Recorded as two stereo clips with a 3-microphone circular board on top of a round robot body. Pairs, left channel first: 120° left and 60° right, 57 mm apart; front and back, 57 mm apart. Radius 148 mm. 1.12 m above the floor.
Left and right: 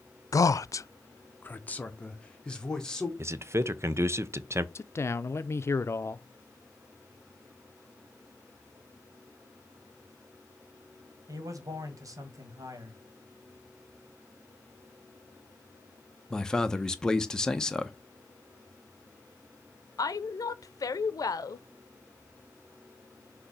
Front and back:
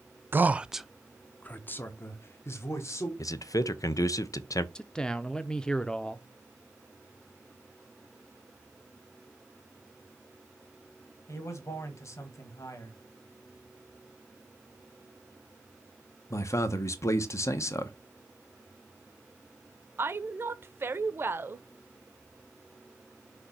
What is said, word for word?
God! cried Sarka, his voice so... Is it fit or conducive to temp... Sit down and let me hear it all. He was born to something higher. My father is pleased to say so. I'm not very well.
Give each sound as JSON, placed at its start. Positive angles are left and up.
{"t": 0.3, "sound": "a man speaking", "azimuth_deg": 130, "distance_m": 0.5}
{"t": 3.2, "sound": "a man speaking", "azimuth_deg": -20, "distance_m": 0.8}
{"t": 4.8, "sound": "a man speaking", "azimuth_deg": 75, "distance_m": 0.6}
{"t": 11.3, "sound": "a man speaking", "azimuth_deg": -35, "distance_m": 1.8}
{"t": 16.3, "sound": "a man speaking", "azimuth_deg": 40, "distance_m": 0.7}
{"t": 20.0, "sound": "a woman speaking", "azimuth_deg": 130, "distance_m": 0.6}